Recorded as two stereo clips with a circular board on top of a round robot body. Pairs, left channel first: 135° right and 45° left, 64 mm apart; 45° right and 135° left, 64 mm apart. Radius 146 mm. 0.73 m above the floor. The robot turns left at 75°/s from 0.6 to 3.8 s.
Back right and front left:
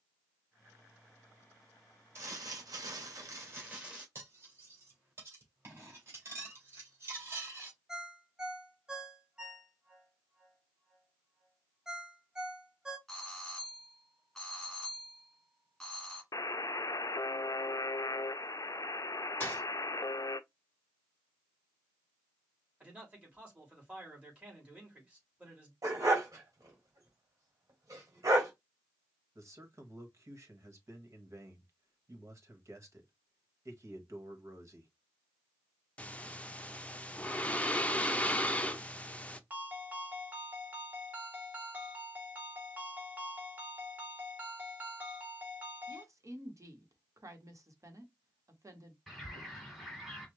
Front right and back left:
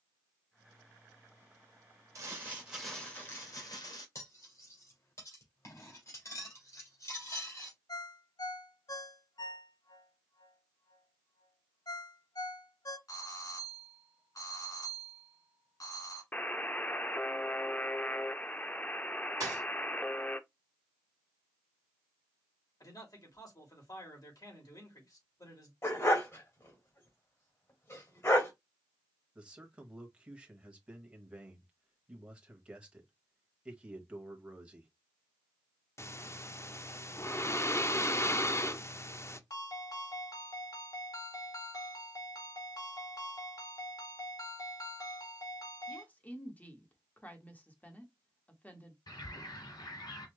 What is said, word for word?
I did not think it possible for the fire of their cannon to increase, but it is... The circumlocution has been in vain. You must have guessed it. Icky adored Rosie. Yes, indeed, cried Missus Bennet, offended.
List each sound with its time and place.
2.1 s crumpling: 95° left, 2.5 m; by 4.0 s 30° right, 2.5 m
4.2 s cutlery clinking: 10° right, 2.5 m
7.9 s a ringtone: 30° right, 1.1 m
13.1 s a doorbell: 50° right, 2.0 m
16.3 s a buzzer: 110° right, 0.5 m
19.4 s a thud: 170° left, 1.1 m
22.8 s a man speaking: 25° right, 3 m
25.8 s a dog barking: 5° left, 1.9 m
29.4 s a man speaking: 65° left, 1.5 m
36.0 s breathing: 70° right, 0.7 m
39.5 s a ringtone: 20° right, 2.0 m
45.9 s a woman speaking: 15° left, 1.4 m
49.1 s a bird: 40° right, 1.2 m